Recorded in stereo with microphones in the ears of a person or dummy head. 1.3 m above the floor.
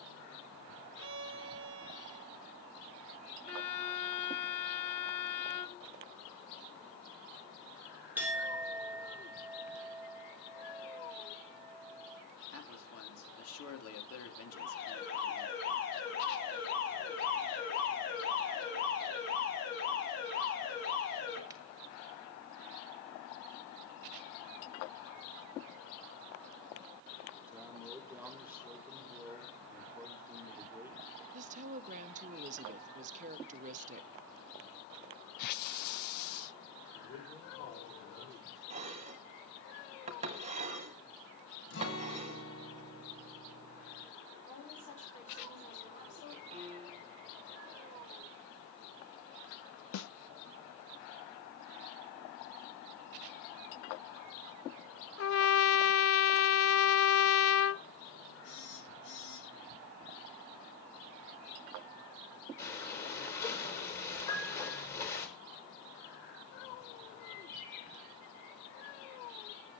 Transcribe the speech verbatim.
Hapless ones, assuredly a bitter vengeance came upon them. His telegram to Elizabeth was characteristic. Only such persons as are absolutely...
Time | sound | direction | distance
1.0 | a violin | 55° right (ahead or behind) | 1.0 m
3.4 | a violin | 35° left (ahead or behind) | 1.4 m
8.2 | a clink | 10° right (ahead or behind) | 2.5 m
12.5 | a man speaking | 80° left | 3 m
14.5 | an alarm | 55° left (ahead or behind) | 7.5 m
21.5 | a finger snap | 20° right (ahead or behind) | 2.5 m
27.5 | a man speaking | 5° right (ahead or behind) | 4.5 m
31.3 | a woman speaking | 40° right (ahead or behind) | 0.7 m
35.4 | a hiss | 50° left (ahead or behind) | 0.5 m
36.9 | a man speaking | 35° left (ahead or behind) | 5 m
38.7 | dishes clattering | 35° right (ahead or behind) | 1.4 m
41.7 | a guitar | 70° left (ahead or behind) | 8 m
44.5 | a woman speaking | 40° left (ahead or behind) | 5 m
46.5 | a piano | 30° right (ahead or behind) | 1.7 m
49.9 | a snare drum | 80° left | 0.6 m
55.2 | a trumpet | 70° left (ahead or behind) | 1.1 m
58.4 | a phone buzzing | 70° left (ahead or behind) | 5.5 m
62.6 | breathing | 15° left (ahead or behind) | 4 m
64.3 | a piano | 25° left (ahead or behind) | 6 m
67.2 | a bird | 50° left (ahead or behind) | 4 m